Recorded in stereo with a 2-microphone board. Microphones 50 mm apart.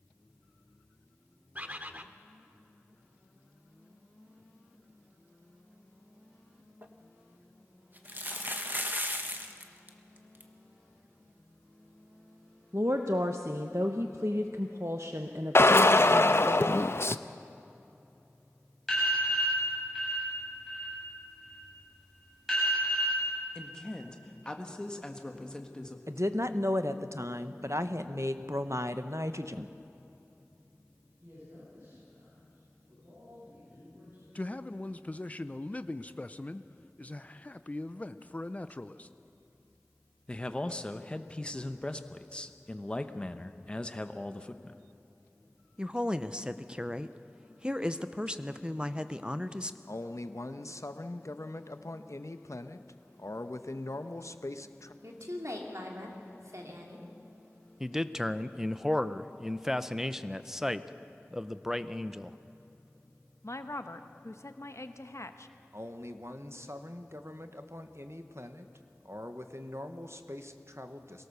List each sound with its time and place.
1.6 s a bird: 35° right (ahead or behind), 0.9 m
6.8 s crumpling: 35° right (ahead or behind), 1.2 m
12.7 s a woman speaking: 65° right (ahead or behind), 0.8 m
15.6 s a drill: 55° left (ahead or behind), 0.5 m
18.9 s an alarm: centre (ahead or behind), 10 m
23.6 s a woman speaking: 15° left (ahead or behind), 1.6 m
26.1 s a woman speaking: 70° right (ahead or behind), 0.9 m
31.2 s a man speaking: 80° right, 9 m
34.4 s a man speaking: 30° left (ahead or behind), 0.5 m
40.3 s a man speaking: 20° left (ahead or behind), 0.9 m
45.8 s a woman speaking: 15° right (ahead or behind), 0.7 m
49.9 s a man speaking: 75° left (ahead or behind), 0.8 m
55.0 s a woman speaking: 75° right (ahead or behind), 3 m
57.8 s a man speaking: 10° right (ahead or behind), 0.6 m
63.4 s a woman speaking: 70° left (ahead or behind), 0.9 m
65.7 s a man speaking: 60° right (ahead or behind), 1.1 m